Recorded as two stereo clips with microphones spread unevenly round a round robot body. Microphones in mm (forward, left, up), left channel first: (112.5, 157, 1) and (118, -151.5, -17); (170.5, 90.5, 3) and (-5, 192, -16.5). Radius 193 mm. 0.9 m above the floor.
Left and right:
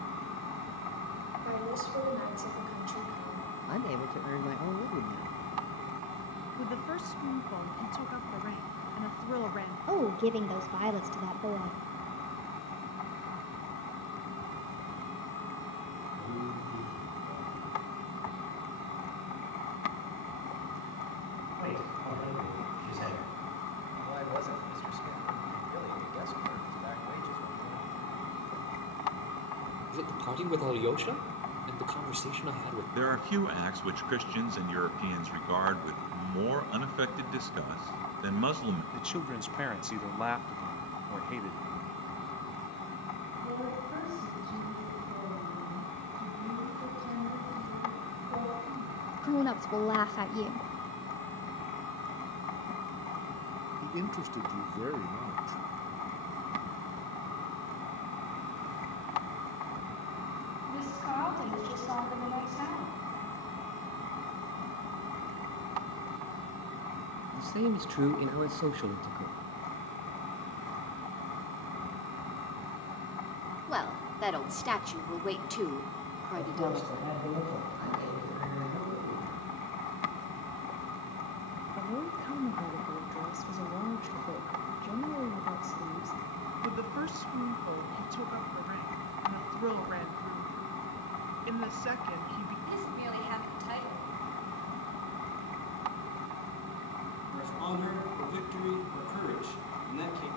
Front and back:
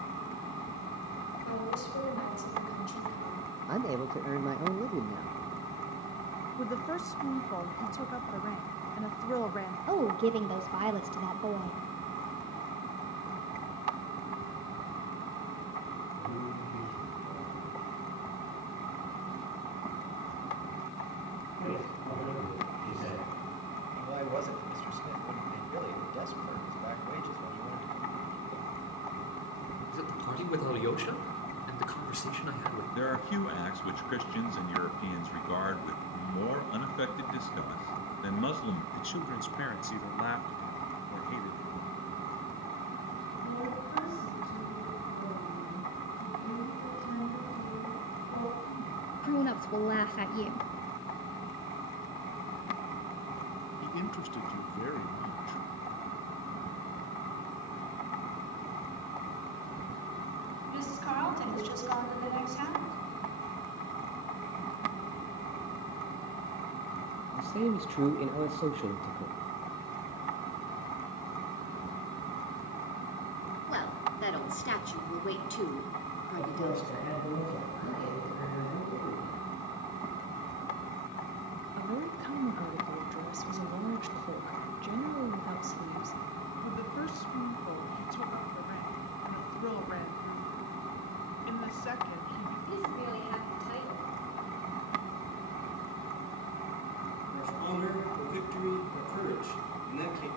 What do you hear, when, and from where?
1.4 s a woman speaking: 35° right, 4 m
3.7 s a man speaking: 80° left, 0.8 m
6.6 s a woman speaking: 50° left, 1.0 m
9.9 s a woman speaking: 155° right, 0.5 m
16.2 s a man speaking: 40° right, 8.5 m
21.6 s a man speaking: 95° right, 7 m
24.0 s a man speaking: 95° left, 5 m
29.9 s a man speaking: 15° right, 2 m
33.0 s a man speaking: 60° right, 0.9 m
38.9 s a man speaking: straight ahead, 0.9 m
43.4 s a woman speaking: 30° right, 6.5 m
49.2 s a woman speaking: 10° left, 0.8 m
53.8 s a man speaking: 10° right, 0.7 m
60.7 s a woman speaking: 175° left, 6 m
67.3 s a man speaking: 140° right, 0.6 m
73.7 s a woman speaking: straight ahead, 2.5 m
76.3 s a man speaking: 15° right, 6 m
77.8 s a man speaking: 60° right, 9.5 m
81.8 s a woman speaking: 175° left, 1.5 m
86.6 s a woman speaking: 50° right, 1.4 m
92.7 s a woman speaking: 85° right, 3 m
97.3 s a man speaking: 15° left, 8.5 m